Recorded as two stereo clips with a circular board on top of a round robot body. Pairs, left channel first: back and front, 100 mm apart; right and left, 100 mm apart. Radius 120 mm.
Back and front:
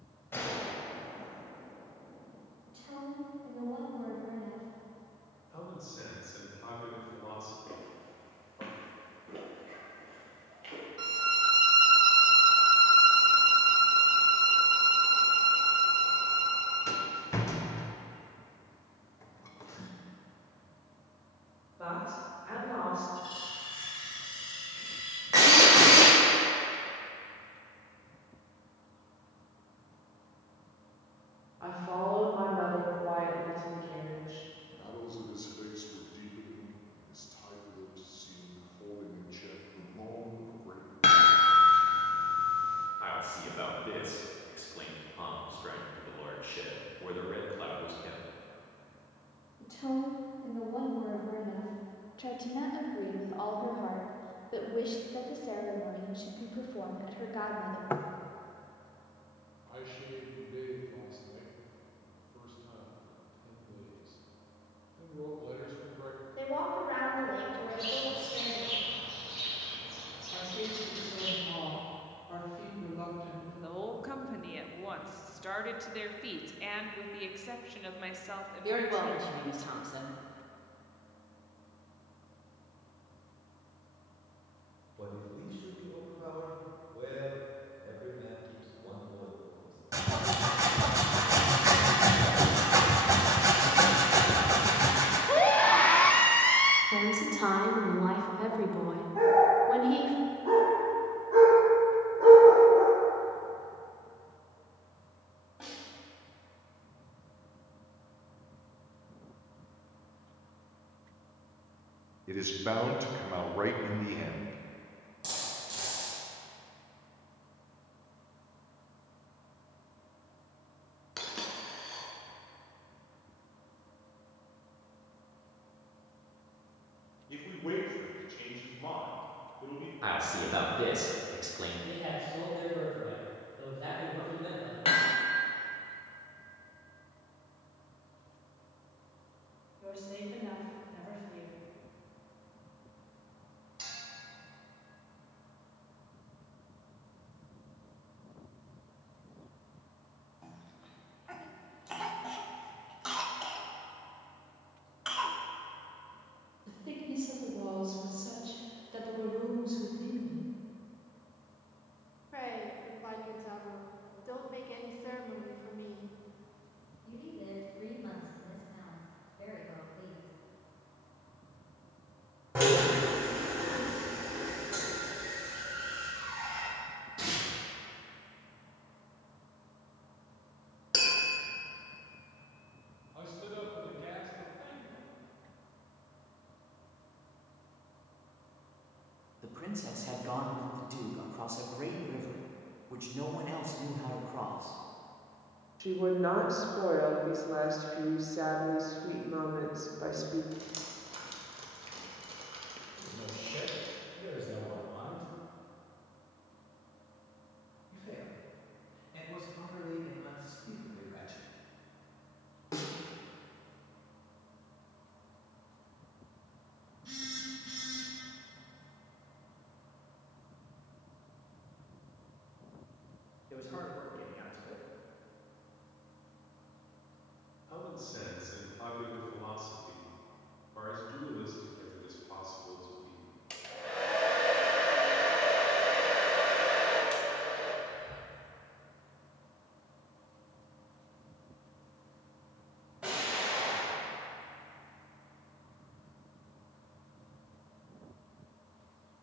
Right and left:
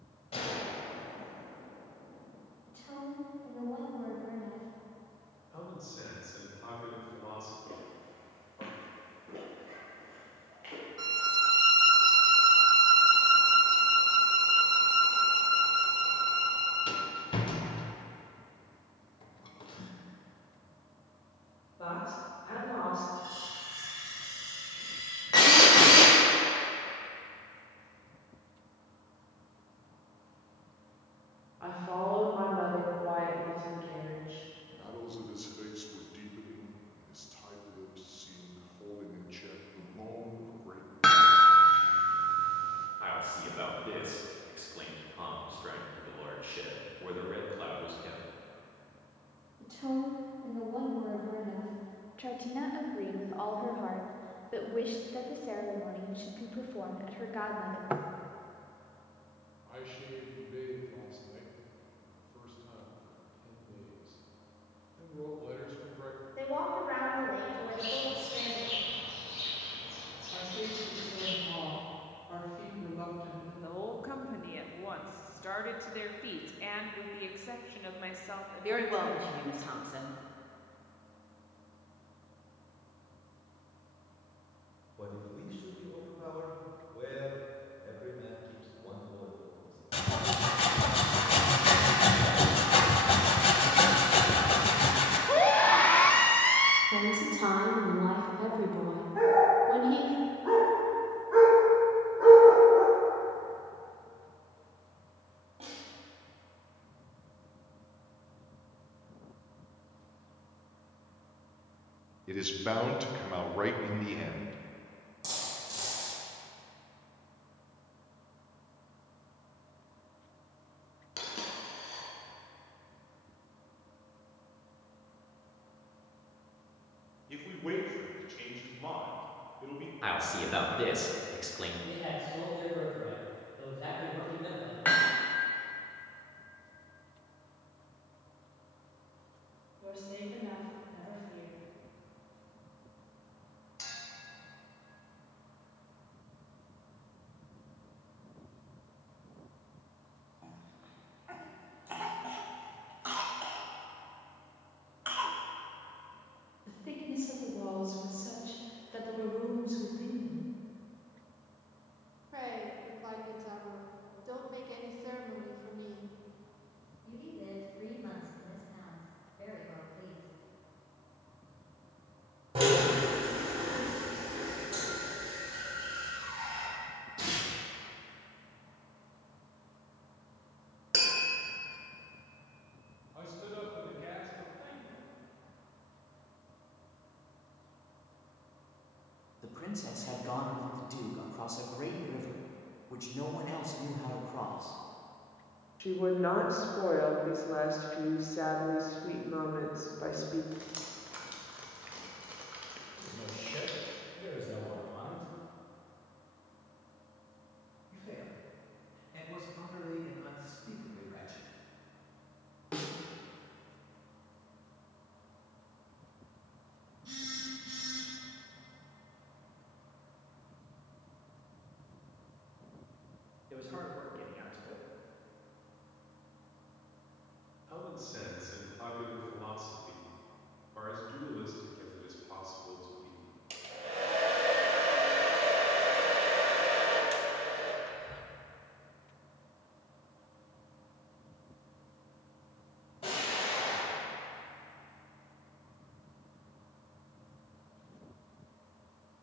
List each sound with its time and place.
0.3 s a gunshot: 110° right, 0.9 m
2.6 s a woman speaking: 20° right, 3 m
5.5 s a man speaking: 130° right, 2 m
7.7 s footsteps: 75° left, 1.9 m; by 10.8 s 15° left, 4 m
11.0 s a violin: 40° left, 0.7 m
16.9 s a rattle: 120° right, 0.7 m
21.8 s a man speaking: 70° right, 2 m
23.1 s cutlery clinking: 150° left, 1.4 m
25.3 s a drill: 50° right, 1.8 m
31.6 s a woman speaking: 30° left, 1.2 m
34.8 s a man speaking: straight behind, 1.3 m
41.0 s a chime: 175° right, 0.6 m
43.0 s a man speaking: 140° left, 1.5 m
49.6 s a woman speaking: 130° left, 1.5 m
52.2 s a woman speaking: 160° right, 1.1 m
57.9 s knocking: 145° left, 0.5 m
59.7 s a man speaking: 15° left, 1.8 m
66.4 s a woman speaking: 150° right, 1.8 m
67.7 s a bird: 95° right, 2 m
70.3 s a woman speaking: 140° right, 1.6 m
73.6 s a woman speaking: 90° right, 0.8 m
78.6 s a woman speaking: 25° left, 1.1 m
85.0 s a man speaking: 15° right, 2 m
89.9 s sawing: 60° right, 0.7 m
95.3 s a scream: 130° right, 0.8 m
96.9 s a woman speaking: 80° left, 1.3 m
99.2 s a dog barking: 15° left, 2 m
105.6 s a snare drum: 80° left, 1.7 m
112.3 s a man speaking: 20° left, 0.9 m
115.2 s a dropped coin: 40° left, 2.5 m
121.2 s a dropped coin: 95° right, 1.4 m
127.3 s a man speaking: 175° right, 1.4 m
130.0 s a man speaking: straight ahead, 1.2 m
131.8 s a man speaking: 25° right, 3 m
134.8 s hammering: 165° right, 1.0 m
139.8 s a woman speaking: 65° left, 2.5 m
143.8 s a clink: 35° right, 1.8 m
150.4 s a cough: 70° left, 0.9 m
156.7 s a woman speaking: 20° right, 1.9 m
162.3 s a woman speaking: 120° left, 1.1 m
167.1 s a woman speaking: 145° right, 2.5 m
172.6 s a drill: 65° left, 2 m
177.2 s tearing paper: 40° left, 2.5 m
180.9 s tapping: 145° left, 1.8 m
183.1 s a man speaking: 30° left, 2.5 m
189.4 s a man speaking: 50° right, 1.3 m
195.8 s a woman speaking: 35° right, 1.1 m
200.5 s dripping: 15° left, 1.0 m
203.0 s a man speaking: 20° right, 2.5 m
207.9 s a man speaking: 140° right, 2.5 m
212.7 s a snare drum: 155° right, 1.3 m
217.1 s a phone buzzing: 45° left, 2.5 m
223.5 s a man speaking: 145° left, 1.6 m
227.7 s a man speaking: 175° left, 1.8 m
233.5 s a hair dryer: 95° left, 0.8 m
237.9 s whispering: straight ahead, 1.1 m
243.0 s an explosion: 80° right, 3 m